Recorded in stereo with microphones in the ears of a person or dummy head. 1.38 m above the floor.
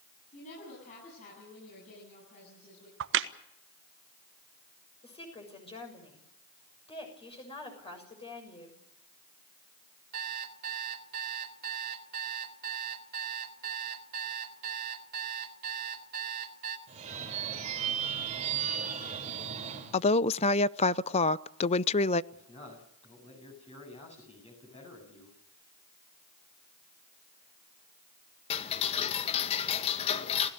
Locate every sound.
0.3 s a woman speaking: 45° left (ahead or behind), 9 m
3.0 s a crack: 55° right (ahead or behind), 1.2 m
5.0 s a woman speaking: 20° left (ahead or behind), 7 m
10.1 s an alarm clock: 40° right (ahead or behind), 2 m
16.9 s a phone ringing: 30° right (ahead or behind), 4 m
19.9 s a woman speaking: 40° left (ahead or behind), 0.6 m
22.3 s a man speaking: 25° left (ahead or behind), 8 m
28.5 s ticking: 40° left (ahead or behind), 1.9 m